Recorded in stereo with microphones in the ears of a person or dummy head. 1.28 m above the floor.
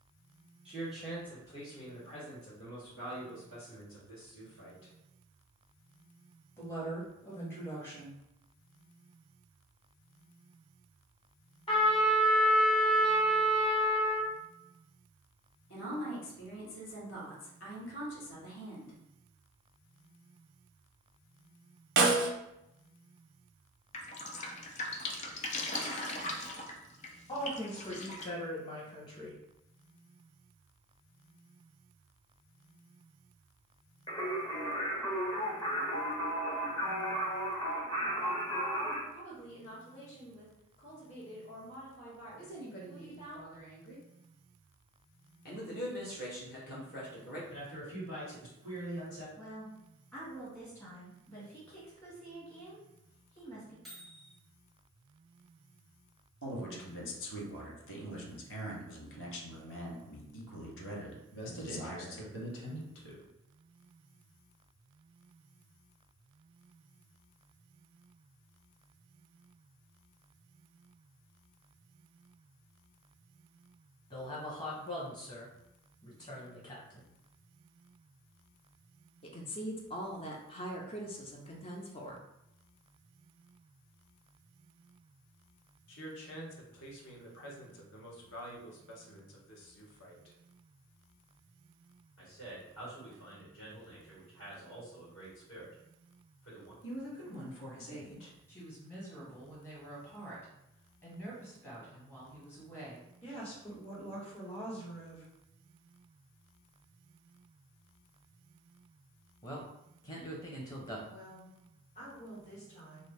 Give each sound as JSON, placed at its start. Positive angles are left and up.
{"t": 0.7, "sound": "a man speaking", "side_deg": -5, "distance_m": 1.0}
{"t": 6.6, "sound": "a woman speaking", "side_deg": 15, "distance_m": 1.3}
{"t": 11.7, "sound": "a trumpet", "side_deg": 20, "distance_m": 0.9}
{"t": 15.7, "sound": "a woman speaking", "side_deg": 65, "distance_m": 1.1}
{"t": 22.0, "sound": "a snare drum", "side_deg": -60, "distance_m": 0.6}
{"t": 23.9, "sound": "dripping", "side_deg": 40, "distance_m": 0.5}
{"t": 27.3, "sound": "a woman speaking", "side_deg": 25, "distance_m": 0.9}
{"t": 34.1, "sound": "singing", "side_deg": 20, "distance_m": 0.7}
{"t": 39.1, "sound": "a woman speaking", "side_deg": 40, "distance_m": 1.4}
{"t": 42.4, "sound": "a woman speaking", "side_deg": 50, "distance_m": 1.1}
{"t": 45.5, "sound": "a man speaking", "side_deg": 45, "distance_m": 1.0}
{"t": 47.5, "sound": "a man speaking", "side_deg": 80, "distance_m": 1.8}
{"t": 49.4, "sound": "a woman speaking", "side_deg": 15, "distance_m": 1.7}
{"t": 53.9, "sound": "a microwave", "side_deg": 0, "distance_m": 1.0}
{"t": 56.4, "sound": "a man speaking", "side_deg": 65, "distance_m": 0.9}
{"t": 61.3, "sound": "a man speaking", "side_deg": 70, "distance_m": 0.9}
{"t": 74.1, "sound": "a man speaking", "side_deg": 25, "distance_m": 1.0}
{"t": 79.2, "sound": "a woman speaking", "side_deg": 30, "distance_m": 0.5}
{"t": 85.9, "sound": "a man speaking", "side_deg": 70, "distance_m": 0.8}
{"t": 92.2, "sound": "a man speaking", "side_deg": 70, "distance_m": 1.4}
{"t": 96.8, "sound": "a woman speaking", "side_deg": 70, "distance_m": 1.3}
{"t": 98.5, "sound": "a woman speaking", "side_deg": 15, "distance_m": 1.7}
{"t": 103.2, "sound": "a woman speaking", "side_deg": 35, "distance_m": 1.4}
{"t": 109.4, "sound": "a man speaking", "side_deg": 20, "distance_m": 0.8}
{"t": 111.1, "sound": "a woman speaking", "side_deg": 40, "distance_m": 1.5}